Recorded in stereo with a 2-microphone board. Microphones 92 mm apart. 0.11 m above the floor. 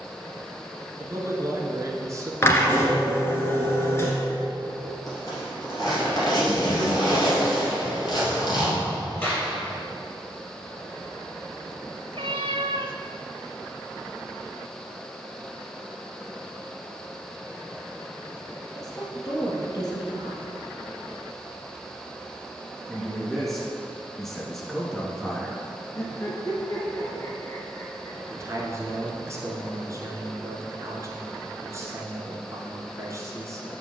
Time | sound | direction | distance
1.0 | a man speaking | 35° right (ahead or behind) | 1.3 m
2.4 | a drill | 30° left (ahead or behind) | 1.6 m
5.1 | a zipper | 45° left (ahead or behind) | 3 m
9.2 | a clap | 25° left (ahead or behind) | 3 m
12.1 | a cat meowing | 85° right | 0.5 m
18.8 | a woman speaking | 45° left (ahead or behind) | 2.5 m
22.9 | a man speaking | 5° left (ahead or behind) | 1.4 m
25.9 | laughter | 30° left (ahead or behind) | 1.5 m
28.3 | a man speaking | 30° right (ahead or behind) | 1.5 m